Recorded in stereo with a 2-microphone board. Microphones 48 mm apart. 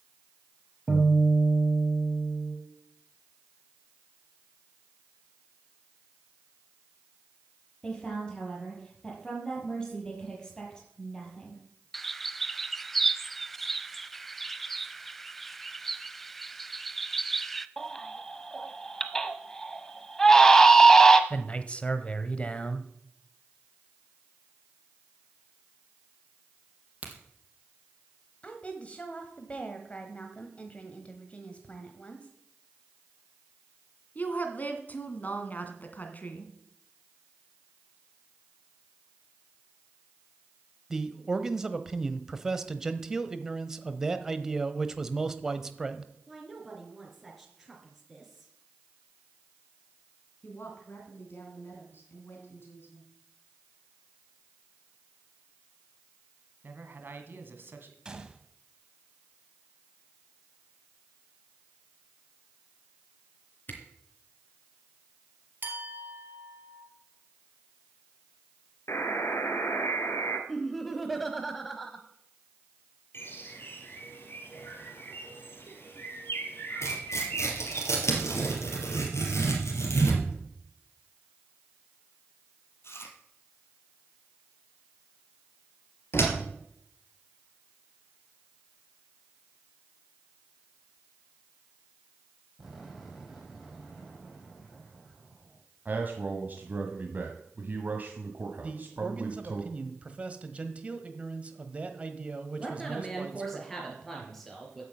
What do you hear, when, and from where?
0.9 s a guitar: 10° left (ahead or behind), 6 m
7.8 s a woman speaking: 15° left (ahead or behind), 5.5 m
11.9 s a bird: 5° left (ahead or behind), 0.5 m
17.8 s a baby crying: 10° left (ahead or behind), 1.0 m
21.3 s a man speaking: 25° left (ahead or behind), 1.0 m
27.0 s a crack: 30° right (ahead or behind), 3.5 m
28.4 s a woman speaking: 30° left (ahead or behind), 1.5 m
34.1 s a woman speaking: 35° left (ahead or behind), 2.0 m
40.9 s a man speaking: 10° right (ahead or behind), 0.9 m
46.3 s a woman speaking: centre (ahead or behind), 3.5 m
50.4 s a woman speaking: 50° left (ahead or behind), 3 m
56.6 s a man speaking: 50° right (ahead or behind), 2 m
58.0 s a gunshot: 15° right (ahead or behind), 1.3 m
63.7 s a camera shutter: 40° left (ahead or behind), 3 m
65.6 s a clink: 40° right (ahead or behind), 3 m
68.9 s a buzzer: 70° left (ahead or behind), 2.5 m
70.5 s laughter: centre (ahead or behind), 1.2 m
73.1 s a bird: 55° left (ahead or behind), 3 m
76.8 s tearing paper: 75° left (ahead or behind), 4 m
82.8 s chewing: 60° left (ahead or behind), 2.5 m
86.1 s a door slam: 55° left (ahead or behind), 4 m
92.6 s an explosion: 10° right (ahead or behind), 6 m
95.8 s a man speaking: 35° right (ahead or behind), 1.4 m
98.6 s a man speaking: 25° right (ahead or behind), 1.5 m
102.6 s a man speaking: 5° left (ahead or behind), 4.5 m